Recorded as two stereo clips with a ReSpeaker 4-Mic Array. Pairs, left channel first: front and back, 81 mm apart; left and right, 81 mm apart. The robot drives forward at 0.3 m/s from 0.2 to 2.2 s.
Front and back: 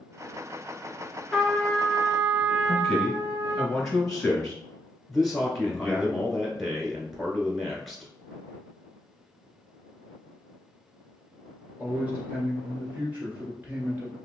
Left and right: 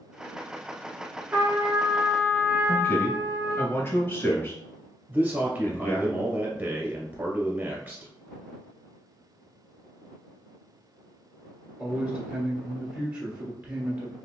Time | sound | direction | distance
1.3 | a trumpet | 90° right | 0.9 m
2.6 | a man speaking | 85° left | 1.1 m
5.1 | a man speaking | 90° right | 1.2 m
11.8 | a man speaking | 140° right | 1.5 m